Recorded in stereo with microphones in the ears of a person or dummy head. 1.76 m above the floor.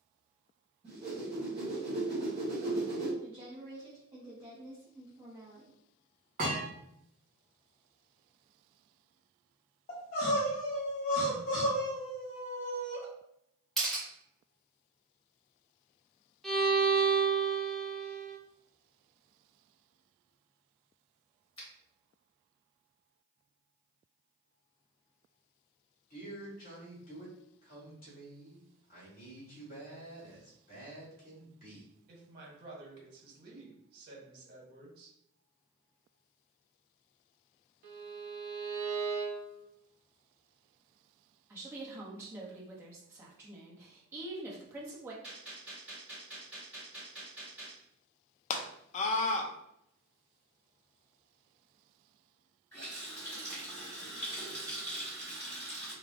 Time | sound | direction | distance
0.8 | a whoosh | 20° right (ahead or behind) | 1.3 m
3.2 | a woman speaking | 15° right (ahead or behind) | 1.0 m
6.4 | a thud | 30° right (ahead or behind) | 1.6 m
9.9 | crying | 45° left (ahead or behind) | 0.9 m
13.8 | a camera shutter | 5° left (ahead or behind) | 0.8 m
16.4 | a violin | 5° left (ahead or behind) | 0.6 m
21.6 | a finger snap | 35° left (ahead or behind) | 1.1 m
26.1 | a man speaking | 50° left (ahead or behind) | 1.8 m
32.1 | a woman speaking | 55° right (ahead or behind) | 1.4 m
37.8 | a violin | 30° right (ahead or behind) | 0.8 m
41.5 | a woman speaking | 10° right (ahead or behind) | 0.9 m
45.2 | a gunshot | 5° right (ahead or behind) | 1.5 m
48.5 | a scream | 40° left (ahead or behind) | 0.5 m
52.7 | a running tap | 10° left (ahead or behind) | 1.5 m